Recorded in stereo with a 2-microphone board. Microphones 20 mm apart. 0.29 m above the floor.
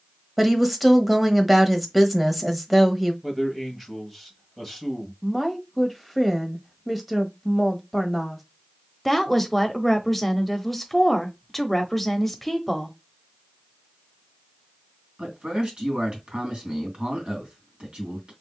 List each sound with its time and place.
0.4 s a woman speaking: 5° right (ahead or behind), 1.1 m
3.2 s a man speaking: 10° right (ahead or behind), 1.3 m
5.2 s a woman speaking: 5° right (ahead or behind), 1.3 m
9.1 s a woman speaking: 10° left (ahead or behind), 0.9 m
15.2 s a man speaking: 60° right (ahead or behind), 3 m